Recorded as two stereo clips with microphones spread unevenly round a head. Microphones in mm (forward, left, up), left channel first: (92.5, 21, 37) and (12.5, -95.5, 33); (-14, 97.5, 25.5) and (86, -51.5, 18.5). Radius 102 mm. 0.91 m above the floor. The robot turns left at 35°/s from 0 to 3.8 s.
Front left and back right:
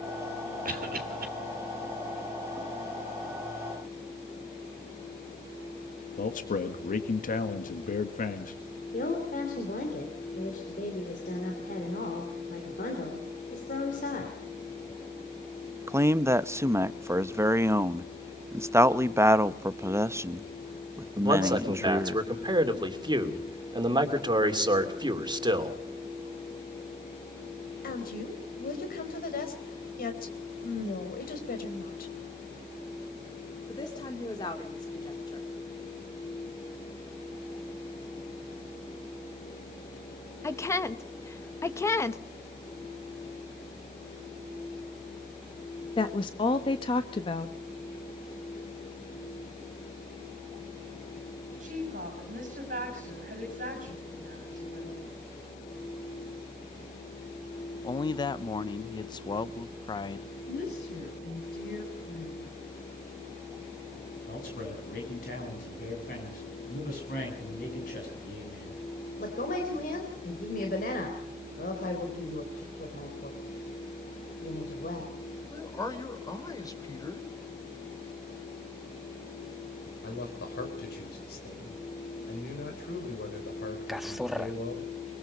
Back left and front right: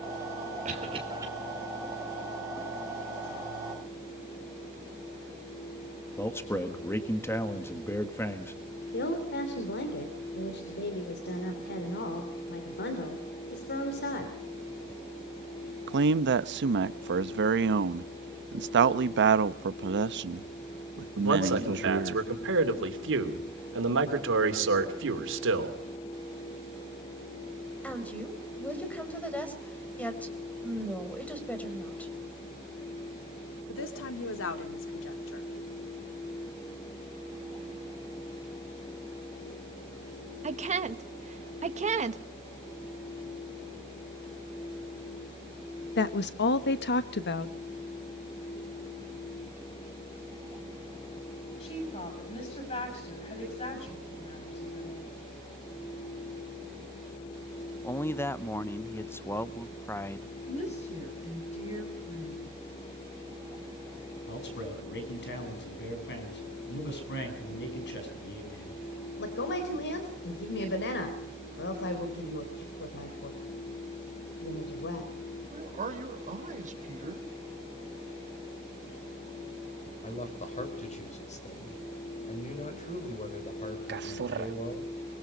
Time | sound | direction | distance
0.7 | a cough | 110° right | 3.5 m
6.2 | a man speaking | 50° left | 1.7 m
8.9 | a woman speaking | 100° left | 3 m
15.9 | a man speaking | 55° right | 0.9 m
21.2 | a man speaking | 65° right | 3 m
27.8 | a woman speaking | 40° left | 4 m
33.7 | a woman speaking | 125° left | 2 m
40.4 | a woman speaking | 15° right | 1.3 m
46.0 | a woman speaking | 115° left | 1.3 m
51.6 | a woman speaking | 175° right | 6.5 m
57.8 | a man speaking | 55° left | 0.7 m
60.5 | a woman speaking | 70° left | 9.5 m
64.3 | a man speaking | 100° left | 7 m
69.2 | a woman speaking | 100° left | 3.5 m
75.5 | a man speaking | 10° right | 4 m
80.0 | a man speaking | 75° left | 4.5 m
83.9 | a man speaking | 35° right | 1.4 m